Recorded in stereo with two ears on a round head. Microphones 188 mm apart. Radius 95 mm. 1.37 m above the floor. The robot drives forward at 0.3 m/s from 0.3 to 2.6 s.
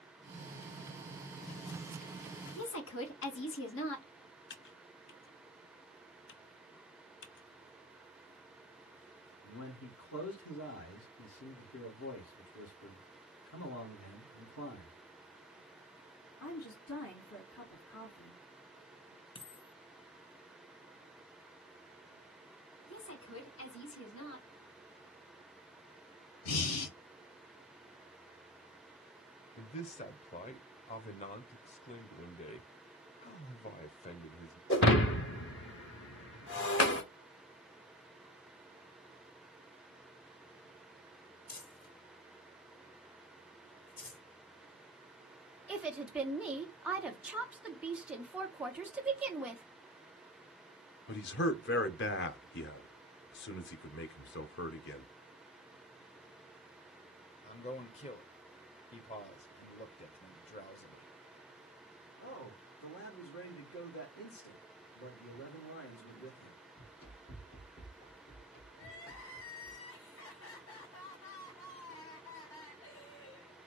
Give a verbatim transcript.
Yes, I could. As easy as not. When he closed his eyes, he seemed to hear a voice which whispered, "Come along then and climb." I'm just dying for a cup of coffee. Yes, I could. As easy as not. In this sad plight, Avenant exclaimed one day, "How have I offended his..." If it had been me, I'd have chopped the beast in four quarters to begin with. But he's hurt very bad, he added, as soon as he could make himself heard again. I'm going to kill it. He paused and looked at me drowsily. Oh, the lad was ready to go that instant, but the eleven lions were with him.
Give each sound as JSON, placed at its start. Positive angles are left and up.
{"t": 2.5, "sound": "a woman speaking", "side_deg": 70, "distance_m": 1.6}
{"t": 4.5, "sound": "typing on a keyboard", "side_deg": 60, "distance_m": 0.8}
{"t": 9.4, "sound": "a man speaking", "side_deg": 80, "distance_m": 2.0}
{"t": 16.4, "sound": "a woman speaking", "side_deg": 80, "distance_m": 2.5}
{"t": 19.4, "sound": "a dropped coin", "side_deg": 25, "distance_m": 0.8}
{"t": 22.9, "sound": "a woman speaking", "side_deg": 70, "distance_m": 2.5}
{"t": 26.4, "sound": "breathing", "side_deg": 85, "distance_m": 1.0}
{"t": 29.6, "sound": "a man speaking", "side_deg": 30, "distance_m": 0.7}
{"t": 34.7, "sound": "breaking glass", "side_deg": 60, "distance_m": 1.2}
{"t": 41.5, "sound": "crumpling", "side_deg": 45, "distance_m": 1.6}
{"t": 45.7, "sound": "a woman speaking", "side_deg": -5, "distance_m": 1.2}
{"t": 51.1, "sound": "a man speaking", "side_deg": 55, "distance_m": 0.8}
{"t": 57.4, "sound": "a man speaking", "side_deg": 30, "distance_m": 0.6}
{"t": 62.2, "sound": "a man speaking", "side_deg": 75, "distance_m": 2.5}
{"t": 66.8, "sound": "running footsteps", "side_deg": 50, "distance_m": 2.0}
{"t": 68.8, "sound": "crying", "side_deg": 70, "distance_m": 2.5}